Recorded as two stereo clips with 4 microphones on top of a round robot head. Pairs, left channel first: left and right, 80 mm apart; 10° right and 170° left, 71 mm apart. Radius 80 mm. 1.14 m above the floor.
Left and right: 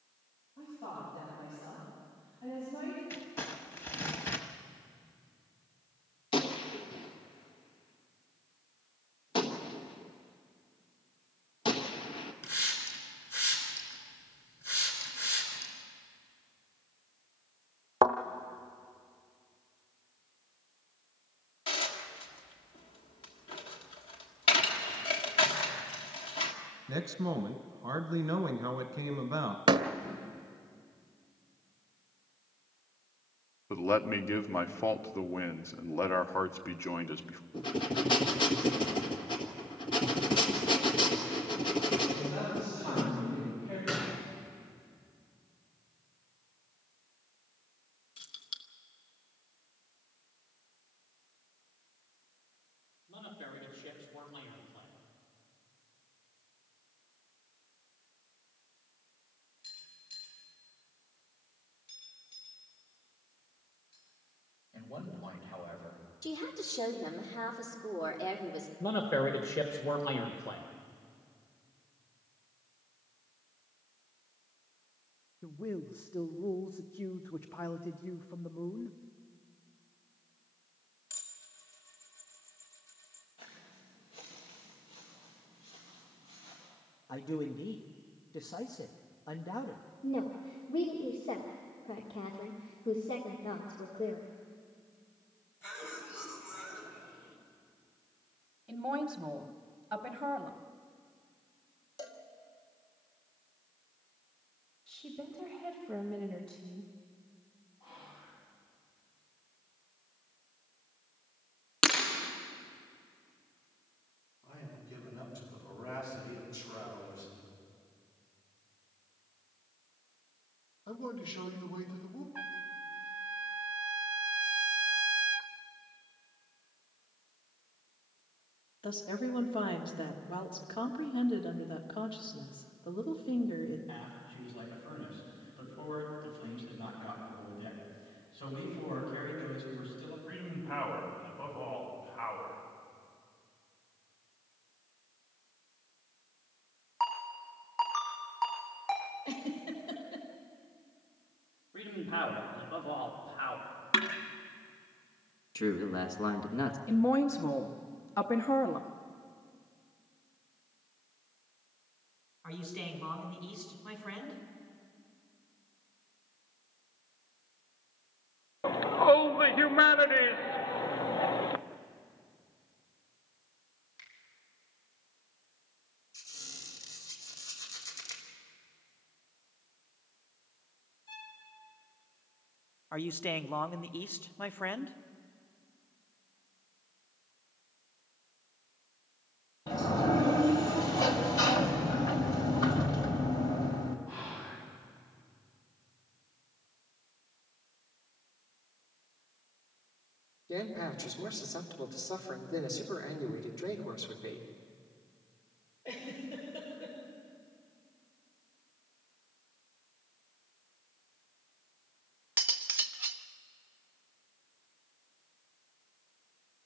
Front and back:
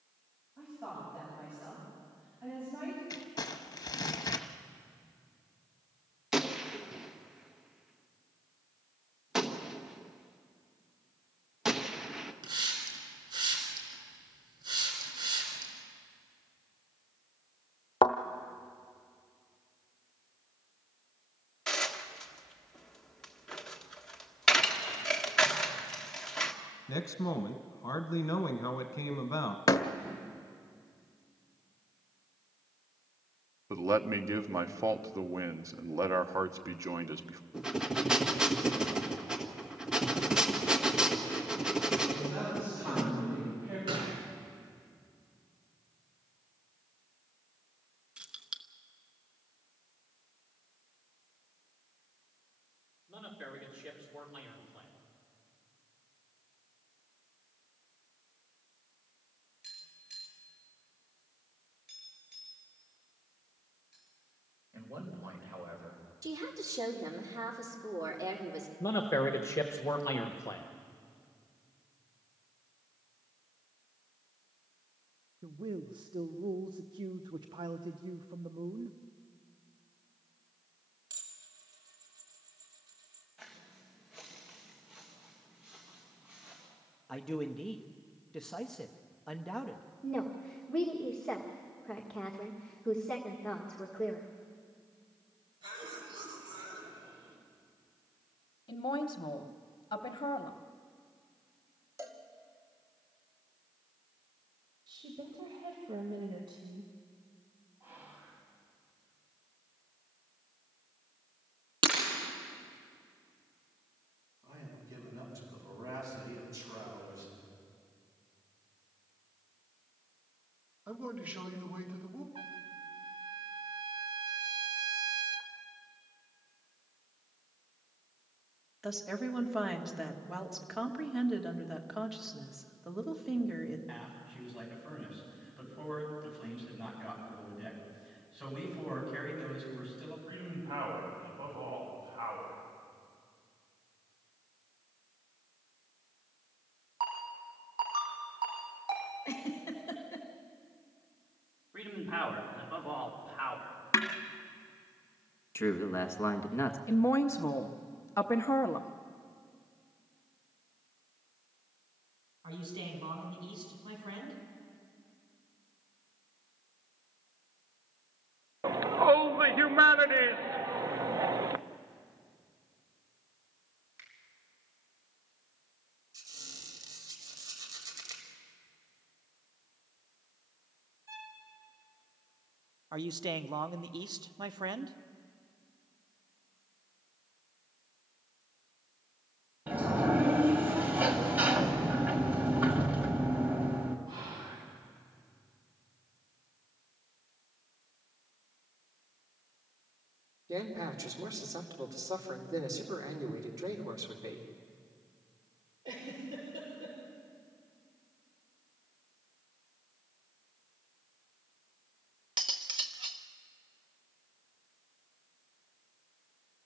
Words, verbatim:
I've thought of that myself, and it's nice. Next moment, hardly knowing how it came about. But let me give my fault to the winds, and let our hearts be joined as before. So that was time for me to pick up. None of Farragut's ships were ironclad. At one point, however, she had to show him half a score ere he was. None of Farragut's ships were ironclad. The will still rules the cubes which piloted you from the moon? I do indeed. Decisive, undoubted. No, read it yourself, cried Catherine, whose second thoughts were clearer. In Moinsmore, up in Harlem. She bent her head for a minute or two. I am given up to the voracity of travelers. I'm going to show you the way to the moon. Thus everyone finds that, whilst comprehended under that consciousness, the little finger is... Aft, she was like a furnace, but forward, the flames had not gotten below deck. So we four carried those who were still... Freedom and power, and above all, power. Freedom and power, and above all, power. True, the last line did not. In Moinsmore, up in Harlem. Are you staying long in the East, my friend? Oh, the humanities! Are you staying long in the East, my friend? Dan Patch is more susceptible to suffering than a superannuated dray horse would be.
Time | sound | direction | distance
0.6 | a woman speaking | 100° left | 9 m
3.1 | crumpling | 25° left | 1.1 m
6.3 | a gunshot | 85° left | 1.4 m
12.4 | a hiss | 150° left | 4 m
18.0 | a thud | 35° right | 0.8 m
21.7 | dishes clattering | 70° left | 1.5 m
26.9 | a man speaking | 45° right | 1.1 m
29.7 | a door slam | 55° right | 0.6 m
33.7 | a man speaking | 140° left | 1.1 m
37.5 | breathing | 90° left | 1.9 m
42.0 | a man speaking | 120° left | 9 m
43.9 | a gunshot | 170° left | 4 m
48.2 | keys jangling | 95° left | 0.8 m
53.1 | a man speaking | 95° left | 4.5 m
59.6 | tapping | 85° left | 10 m
64.7 | a man speaking | 115° left | 5 m
66.2 | a woman speaking | 130° left | 3 m
68.8 | a man speaking | 40° left | 1.1 m
75.4 | a man speaking | 155° left | 0.6 m
81.1 | dishes clattering | 140° left | 2.5 m
83.4 | footsteps | 80° left | 7 m
87.1 | a man speaking | 75° left | 0.9 m
90.0 | a woman speaking | 70° left | 1.6 m
95.6 | a cough | 155° left | 8.5 m
98.7 | a woman speaking | 10° right | 0.9 m
102.0 | a cowbell | 125° left | 2.0 m
104.9 | a woman speaking | 175° left | 1.5 m
107.8 | whispering | 110° left | 7 m
111.8 | breaking glass | 170° left | 7 m
114.4 | a man speaking | 130° left | 8.5 m
120.9 | a man speaking | 100° left | 2.5 m
122.3 | a trumpet | 160° right | 0.7 m
128.8 | a woman speaking | 85° left | 2 m
133.9 | a man speaking | 85° left | 10 m
140.3 | a man speaking | 145° left | 8.5 m
147.0 | a ringtone | 175° left | 5.5 m
149.2 | a giggle | 40° left | 1.5 m
151.7 | a man speaking | 100° left | 4.5 m
153.9 | a snare drum | 35° left | 1.5 m
155.6 | a man speaking | 45° left | 1.6 m
156.9 | a woman speaking | 40° left | 0.7 m
162.4 | a man speaking | 165° left | 5 m
168.6 | a shout | 130° left | 0.8 m
174.0 | a finger snap | 115° left | 4 m
176.1 | a squeak | 135° left | 2.5 m
181.1 | a violin | 120° left | 6 m
182.9 | a man speaking | 155° left | 0.8 m
189.7 | a sliding door | 115° left | 1.1 m
194.1 | whispering | 145° left | 9.5 m
200.5 | a man speaking | 130° left | 2.5 m
205.8 | a giggle | 145° left | 7 m
212.4 | cutlery clinking | 145° right | 0.5 m